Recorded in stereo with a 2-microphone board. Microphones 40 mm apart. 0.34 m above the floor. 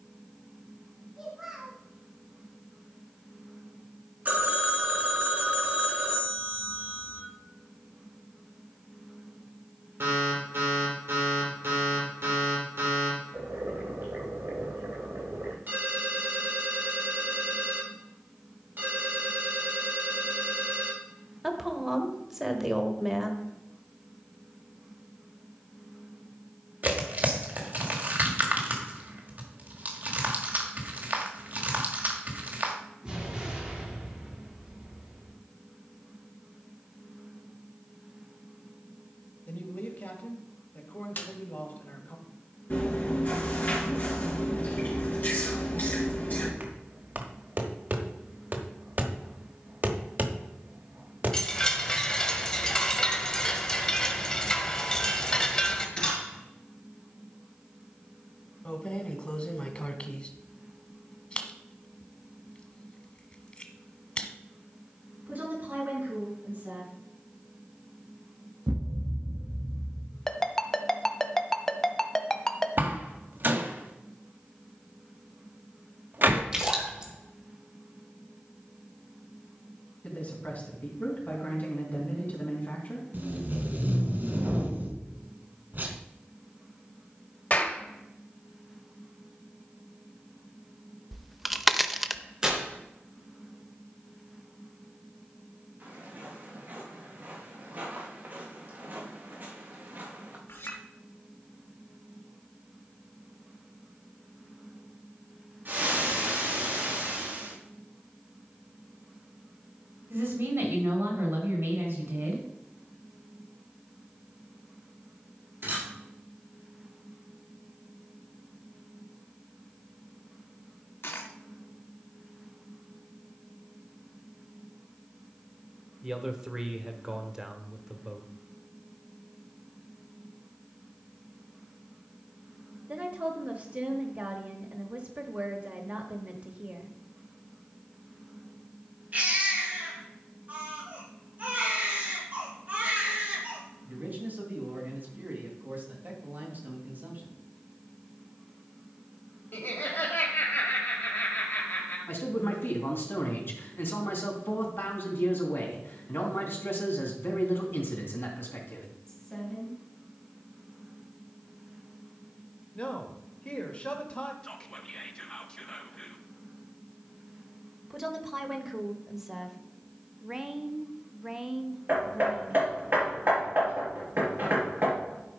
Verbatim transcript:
"A poem," said the old man. "Then you believe, Captain, that Corinth will be lost and our company?" Opening and closing my car keys. Put on the pie when cool and serve. Did they suppress the beetroot by granting an indemnity to the manufacturer? Does this mean that you no longer love your mate as you did? The other three had gone down with the boat. Then I told them of Stoom and Guardian and the whispered words I had not been meant to hear. The richness of the ore and its purity, of course, affect the limestone consumption. I stood with my feet upon the Stone Age, and saw myself four thousand years away, and all my distresses as very little incidents in that perspective. Seven? No. Here, shove a tot- Not when you ate out, you know who. Put on the pie when cool, and serve. Rain, rain, rain.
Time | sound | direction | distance
1.2 | a child speaking | 10° right (ahead or behind) | 2.5 m
4.2 | a phone ringing | 40° right (ahead or behind) | 1.8 m
10.0 | an alarm | 70° right (ahead or behind) | 5.5 m
13.3 | boiling | 80° right | 3.5 m
15.7 | a ringtone | 55° right (ahead or behind) | 5 m
21.4 | a woman speaking | 10° right (ahead or behind) | 1.4 m
26.8 | tearing paper | 45° right (ahead or behind) | 1.8 m
33.0 | an explosion | 20° right (ahead or behind) | 4 m
39.5 | a man speaking | 45° left (ahead or behind) | 1.7 m
41.2 | a snare drum | 55° left (ahead or behind) | 1.3 m
42.7 | chewing | 45° left (ahead or behind) | 4 m
46.6 | knocking | 45° right (ahead or behind) | 1.1 m
51.3 | a chime | 15° left (ahead or behind) | 1.3 m
56.0 | a camera shutter | 30° left (ahead or behind) | 3.5 m
58.6 | keys jangling | 25° left (ahead or behind) | 1.2 m
65.3 | a woman speaking | 45° right (ahead or behind) | 5 m
68.7 | a thud | 60° right (ahead or behind) | 1.8 m
70.3 | a ringtone | 15° left (ahead or behind) | 0.9 m
72.8 | a door slam | 55° right (ahead or behind) | 1.4 m
76.5 | a splash | 15° right (ahead or behind) | 2 m
80.0 | a man speaking | 45° left (ahead or behind) | 4 m
83.1 | tape being pulled | 50° right (ahead or behind) | 1.9 m
87.5 | a clap | 40° left (ahead or behind) | 1.4 m
91.1 | a crack | centre (ahead or behind) | 0.6 m
92.4 | tearing paper | 15° right (ahead or behind) | 3 m
95.8 | footsteps | 45° right (ahead or behind) | 5.5 m
100.5 | a clink | 80° left | 3 m
105.7 | frying | 55° right (ahead or behind) | 5 m
110.1 | a woman speaking | 70° right (ahead or behind) | 4 m
115.6 | a camera shutter | 60° right (ahead or behind) | 5.5 m
121.0 | a dropped coin | 70° left (ahead or behind) | 1.1 m
126.0 | a man speaking | 15° right (ahead or behind) | 1.2 m
132.9 | a woman speaking | 40° right (ahead or behind) | 1.1 m
139.1 | a baby crying | 40° right (ahead or behind) | 4 m
143.8 | a man speaking | 45° right (ahead or behind) | 2.5 m
149.5 | laughter | 55° left (ahead or behind) | 1.3 m
152.1 | a man speaking | 65° left (ahead or behind) | 2.5 m
159.1 | a woman speaking | 20° left (ahead or behind) | 3 m
162.8 | a man speaking | 30° left (ahead or behind) | 1.1 m
164.4 | whispering | 25° left (ahead or behind) | 1.1 m
167.9 | a woman speaking | 10° right (ahead or behind) | 1.3 m
170.2 | a woman speaking | 15° right (ahead or behind) | 0.9 m
171.9 | hammering | 50° right (ahead or behind) | 5 m